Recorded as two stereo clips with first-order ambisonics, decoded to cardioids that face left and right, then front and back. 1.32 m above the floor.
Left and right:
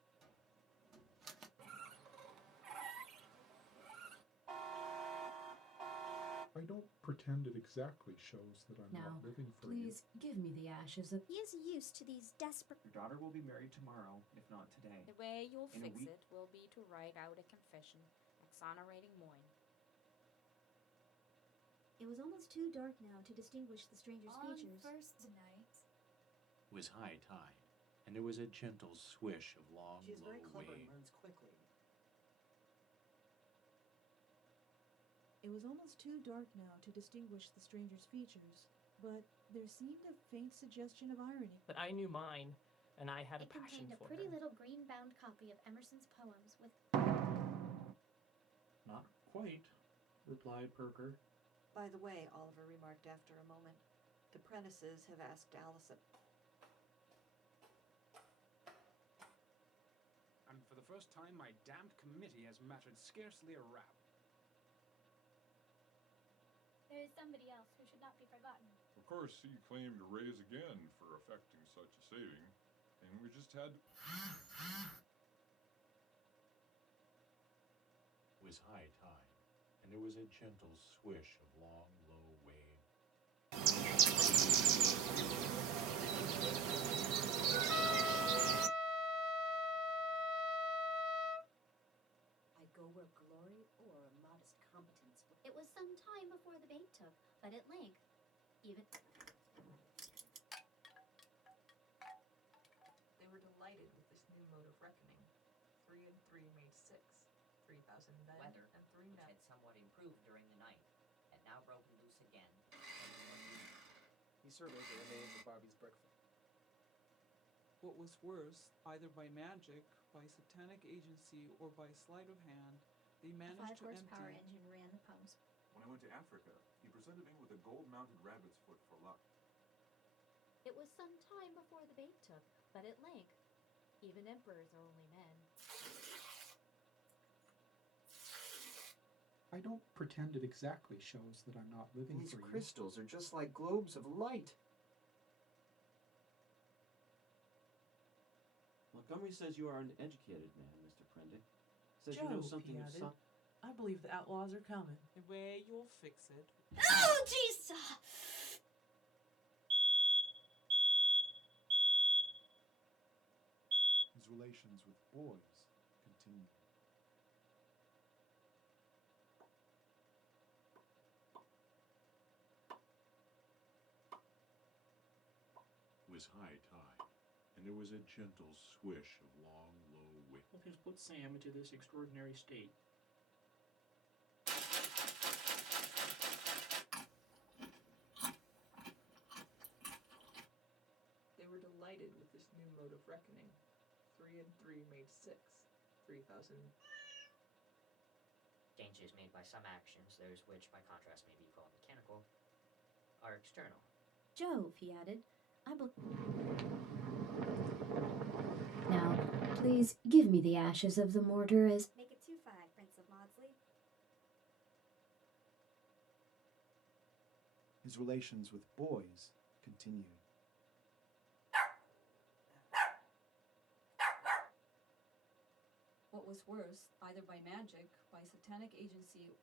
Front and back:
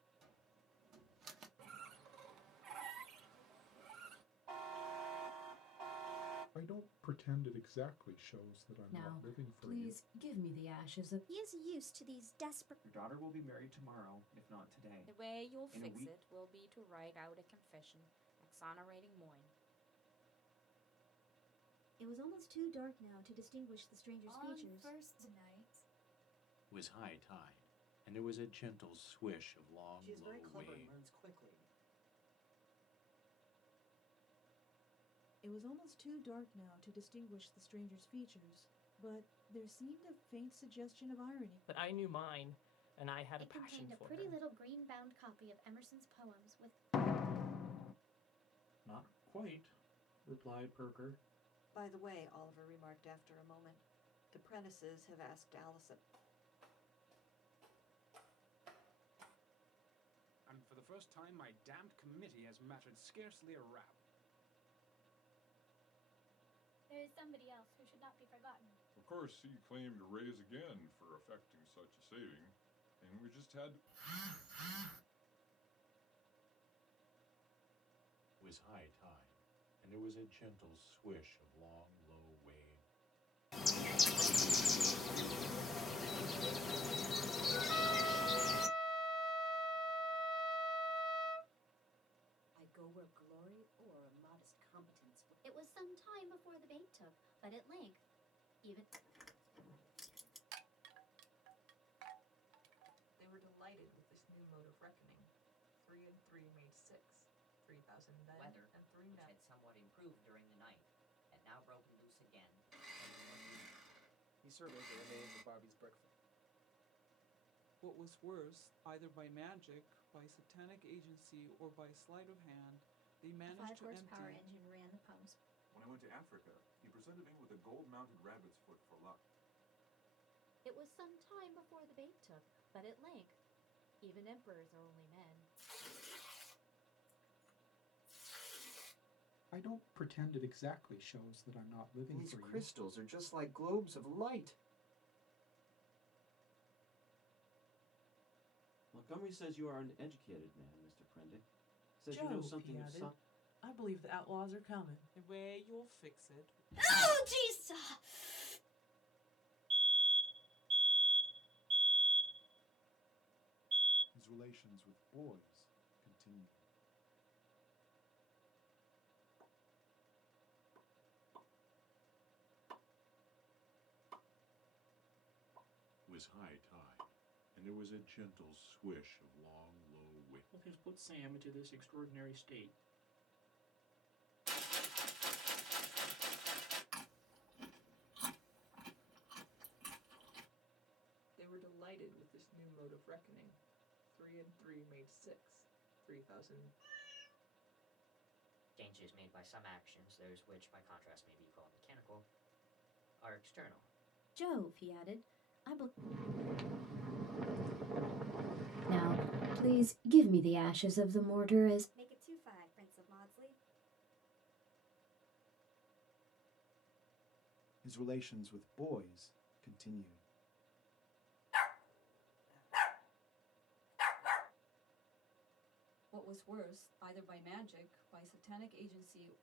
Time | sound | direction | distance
0.2 | a cupboard door | 135° right | 1.0 m
1.6 | a squeak | 135° right | 0.6 m
4.5 | a buzzer | 140° right | 2 m
6.5 | a man speaking | 25° left | 0.6 m
8.9 | a woman speaking | 30° right | 1.3 m
11.3 | a woman speaking | 110° left | 0.5 m
12.8 | a man speaking | 125° right | 1.9 m
15.1 | a woman speaking | 100° left | 0.6 m
22.0 | a woman speaking | 150° right | 2.5 m
24.3 | a woman speaking | 105° right | 2 m
26.7 | a man speaking | 35° right | 0.7 m
30.0 | a man speaking | 140° right | 1.8 m
35.4 | a woman speaking | 85° right | 0.9 m
41.7 | a woman speaking | 20° left | 0.7 m
43.4 | a woman speaking | 145° right | 0.9 m
46.9 | a door slam | 60° right | 0.5 m
48.9 | a man speaking | 85° right | 1.2 m
51.7 | a woman speaking | 45° right | 1.2 m
56.1 | footsteps | 100° right | 2.5 m
60.5 | a man speaking | 150° right | 0.8 m
66.9 | a woman speaking | 140° right | 2.5 m
69.0 | a man speaking | 75° right | 1.0 m
73.9 | a phone buzzing | 155° right | 1.7 m
78.4 | a man speaking | 125° right | 3 m
83.5 | a bird | 80° right | 0.7 m
87.7 | a trumpet | 105° right | 2.5 m
92.5 | a woman speaking | 155° right | 2 m
95.4 | a woman speaking | 140° right | 3 m
98.9 | crushing | 95° right | 1.5 m
100.5 | a chime | 170° left | 0.7 m
103.2 | a woman speaking | 125° right | 3.5 m
108.3 | a man speaking | 130° right | 3.5 m
112.7 | a blender | 110° right | 2.5 m
114.4 | a man speaking | 160° right | 1.3 m
117.8 | a woman speaking | 165° right | 0.8 m
123.5 | a woman speaking | 145° right | 1.6 m
125.7 | a man speaking | 145° right | 2 m
130.7 | a woman speaking | 135° left | 0.6 m
135.6 | tearing paper | 90° right | 1.0 m
139.5 | a man speaking | 20° right | 1.2 m
142.1 | a man speaking | 150° right | 2.5 m
148.9 | a man speaking | 95° right | 1.2 m
152.1 | a woman speaking | 30° right | 1.3 m
155.2 | a woman speaking | 60° left | 0.8 m
156.7 | a shout | 90° right | 1.8 m
159.7 | a fire alarm | 125° right | 3.5 m
164.1 | a man speaking | 40° right | 0.6 m
169.4 | a pop | 120° right | 3.5 m
176.1 | a man speaking | 170° right | 1.5 m
180.5 | a man speaking | 150° right | 3 m
184.5 | a rattle | 120° right | 1.9 m
186.9 | chewing | 140° right | 3 m
191.4 | a woman speaking | 155° right | 2.5 m
196.8 | a cat meowing | 130° right | 2 m
198.8 | a man speaking | 120° right | 2.5 m
204.4 | a woman speaking | 45° right | 0.9 m
206.0 | snoring | 110° right | 0.7 m
208.9 | a woman speaking | 140° right | 1.0 m
211.9 | a woman speaking | 145° right | 1.3 m
217.8 | a man speaking | 85° right | 1.0 m
221.5 | a dog barking | 25° right | 1.5 m
226.1 | a woman speaking | 145° right | 2.5 m